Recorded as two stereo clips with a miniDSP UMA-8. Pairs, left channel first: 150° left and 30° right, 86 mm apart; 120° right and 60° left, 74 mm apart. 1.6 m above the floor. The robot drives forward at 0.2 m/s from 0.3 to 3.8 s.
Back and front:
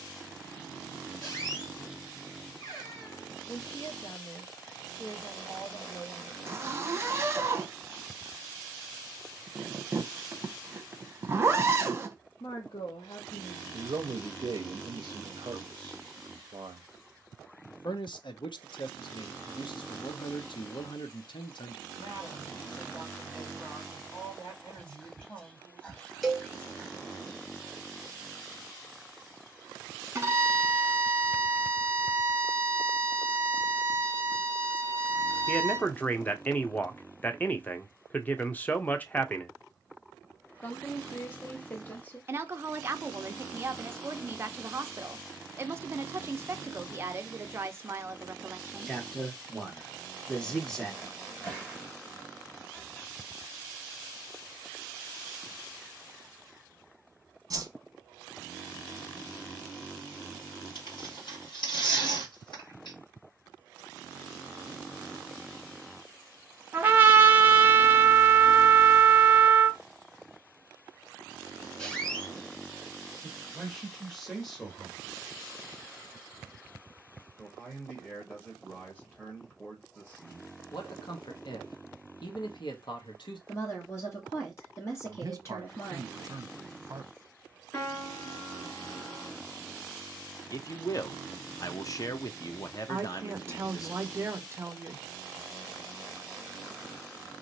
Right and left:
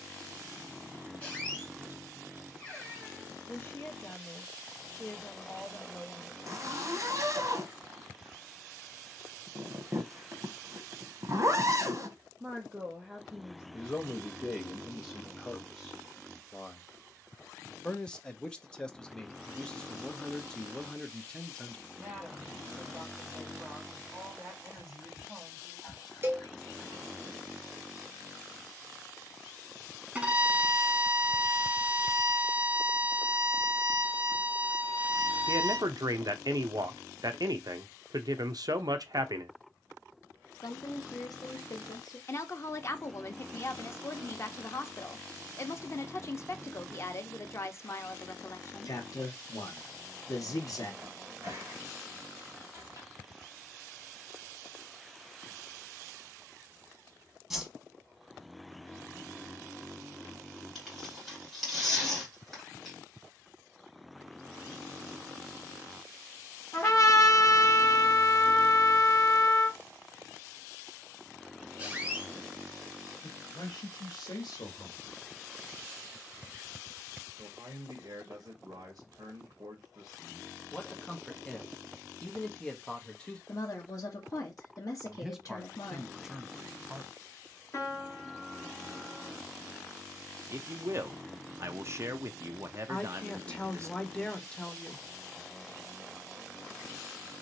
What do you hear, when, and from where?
1.2 s a squeak: 175° left, 1.8 m
3.5 s a woman speaking: straight behind, 1.0 m
6.5 s a zipper: 30° left, 0.7 m
12.4 s a woman speaking: 140° left, 0.7 m
13.7 s a man speaking: 45° right, 0.5 m
17.7 s a man speaking: 160° left, 0.6 m
21.9 s a woman speaking: 135° left, 2.5 m
24.8 s whispering: 135° right, 1.2 m
26.2 s a cowbell: 60° left, 0.7 m
30.1 s a violin: straight ahead, 0.9 m
35.5 s a man speaking: 80° left, 0.6 m
40.6 s a woman speaking: 140° right, 0.9 m
42.3 s a woman speaking: 85° right, 0.5 m
48.9 s a man speaking: 130° right, 0.9 m
51.0 s a cupboard door: 90° left, 1.5 m
57.5 s a whoosh: 30° right, 0.8 m
60.8 s tearing paper: 150° left, 2.5 m
66.7 s a trumpet: 95° right, 0.9 m
71.8 s a squeak: 90° left, 0.8 m
73.2 s a man speaking: 125° right, 0.9 m
77.4 s a man speaking: 85° left, 1.2 m
80.7 s a man speaking: 160° left, 1.0 m
83.5 s a woman speaking: 155° right, 0.9 m
85.0 s a man speaking: 25° right, 0.7 m
87.7 s a piano: 160° right, 1.5 m
90.5 s a man speaking: 110° left, 0.6 m
92.9 s a woman speaking: 60° right, 0.6 m